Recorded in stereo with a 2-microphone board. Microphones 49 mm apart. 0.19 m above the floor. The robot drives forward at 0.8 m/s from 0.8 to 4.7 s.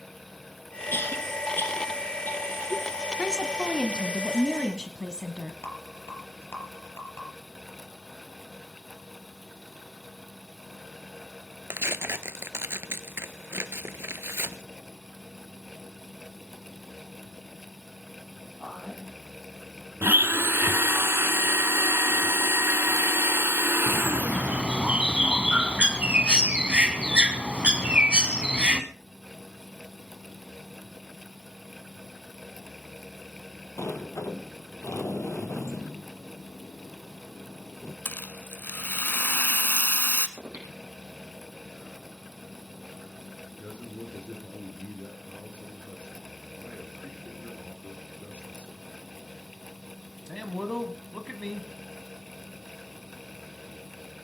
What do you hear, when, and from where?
0.9 s a cough: 55° left (ahead or behind), 4 m; by 2.8 s 45° left (ahead or behind), 5 m
3.2 s a woman speaking: 15° left (ahead or behind), 1.5 m
5.6 s a rattle: 60° left (ahead or behind), 4 m
11.7 s tearing paper: 60° right (ahead or behind), 0.5 m
18.6 s a woman speaking: 35° right (ahead or behind), 7.5 m
20.0 s a blender: 60° right (ahead or behind), 0.6 m
23.9 s a bird: 25° right (ahead or behind), 1.4 m
33.8 s a sliding door: 75° left (ahead or behind), 0.7 m
38.0 s a rattle: 45° left (ahead or behind), 1.0 m
40.4 s breathing: 25° right (ahead or behind), 6.5 m
43.5 s a man speaking: 35° left (ahead or behind), 3.5 m
50.3 s a man speaking: 10° right (ahead or behind), 1.2 m